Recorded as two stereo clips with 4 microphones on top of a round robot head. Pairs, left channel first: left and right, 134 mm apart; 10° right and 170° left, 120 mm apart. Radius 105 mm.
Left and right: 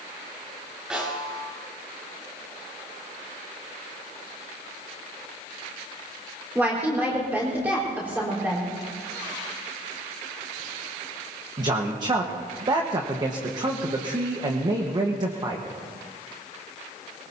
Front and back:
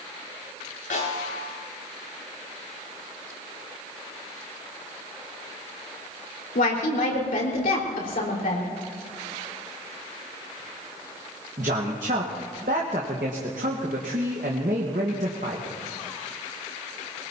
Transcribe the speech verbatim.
Why, he might have been the death of some of them. Johnny Chuck backed up against the trunk of a tree and made ready to fight.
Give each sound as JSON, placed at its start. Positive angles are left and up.
{"t": 0.9, "sound": "a snare drum", "azimuth_deg": -5, "distance_m": 8.5}
{"t": 6.5, "sound": "a woman speaking", "azimuth_deg": -10, "distance_m": 4.5}
{"t": 11.6, "sound": "a man speaking", "azimuth_deg": -145, "distance_m": 1.4}